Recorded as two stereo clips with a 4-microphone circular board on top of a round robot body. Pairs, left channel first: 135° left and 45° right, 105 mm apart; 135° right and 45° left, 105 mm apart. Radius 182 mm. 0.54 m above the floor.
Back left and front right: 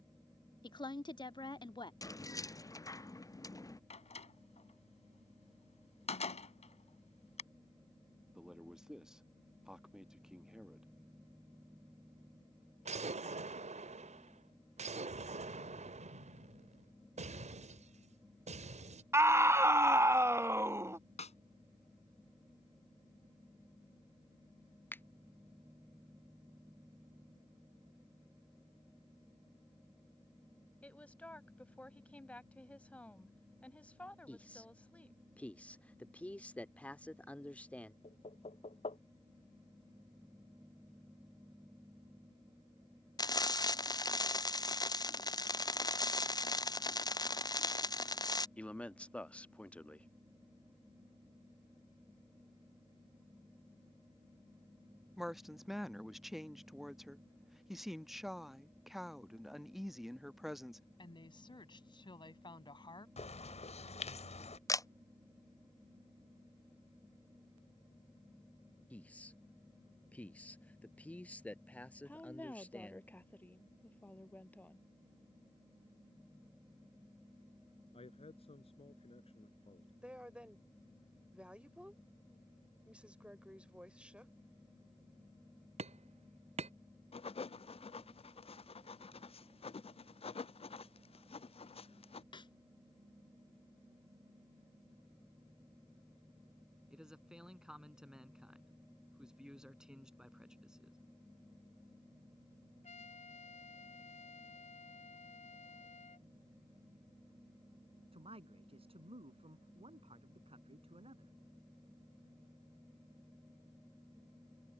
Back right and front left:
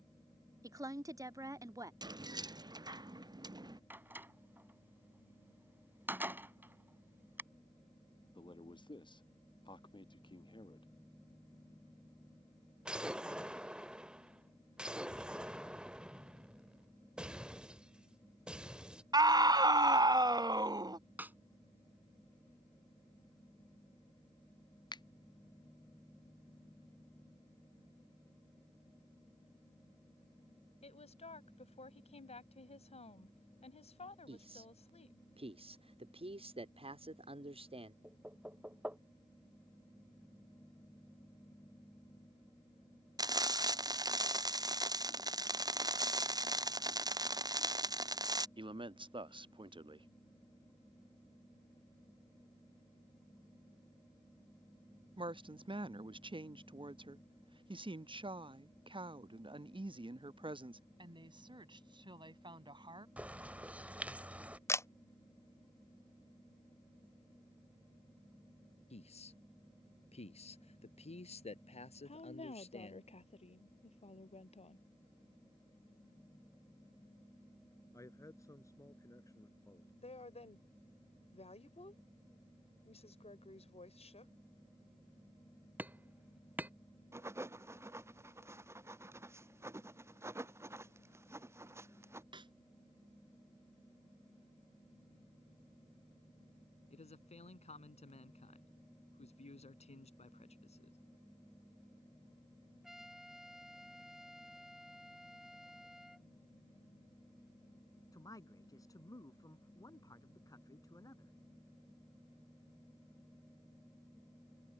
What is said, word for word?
He clung to Deborah and wept. The letter was this, Hawk made to King Herod. Ow! It was dark before he came back to his home, and his father peace. was still asleep. Peace, the peace that passeth understanding. He laments thus, pointedly. Marston's manner was changed towards her. He seemed shy, cowed, and uneasy in her presence. And they searched till they found a harp. Peace, peace, the peace that passeth How understanding. How now, daughter Catherine, the father went on. I have had some small connection with politics. They are then valuable? Missus Gregory's voice shook. It is a failing common to mankind, whose views are tinged by prejudices. To migrate is to move from one part of the country to another.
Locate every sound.
0.6 s a woman speaking: 100° left
2.0 s keys jangling: 85° left
3.9 s a door slam: 120° left
8.3 s a man speaking: 130° right
12.8 s an explosion: 35° right
19.1 s a scream: 10° left
21.2 s a snare drum: 120° left
24.9 s a finger snap: 160° right
30.8 s a woman speaking: 145° right
34.3 s a man speaking: 60° left
38.0 s knocking: 120° left
43.2 s frying: 90° left
48.6 s a man speaking: 60° left
55.2 s a woman speaking: 40° left
61.0 s a woman speaking: 90° left
63.2 s a bird: 125° left
64.7 s a camera shutter: 175° left
68.9 s a man speaking: 150° right
72.0 s a woman speaking: 150° right
77.9 s a man speaking: 165° left
80.0 s a woman speaking: 125° right
85.8 s hammering: 30° right
87.1 s writing: 110° left
92.3 s a snare drum: 90° left
96.9 s a man speaking: 130° right
102.8 s a trumpet: 135° left
108.1 s a man speaking: 75° right